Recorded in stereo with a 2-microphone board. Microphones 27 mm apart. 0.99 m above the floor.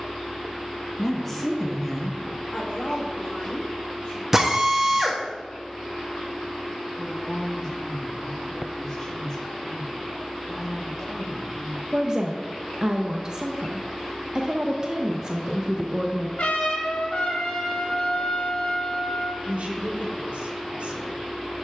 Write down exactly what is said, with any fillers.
Not see anyhow. A little blind. For example, I want to suffer. I cannot obtain something through the ordinary. You should look at this.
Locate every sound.
1.0 s a woman speaking: 10° left (ahead or behind), 1.0 m
2.5 s a woman speaking: 60° left (ahead or behind), 2.0 m
4.3 s a drill: 15° right (ahead or behind), 1.1 m
7.0 s a woman speaking: 25° left (ahead or behind), 1.7 m
11.9 s a woman speaking: 30° right (ahead or behind), 0.7 m
16.4 s a trumpet: 80° left, 1.3 m
19.4 s a woman speaking: 60° right (ahead or behind), 1.4 m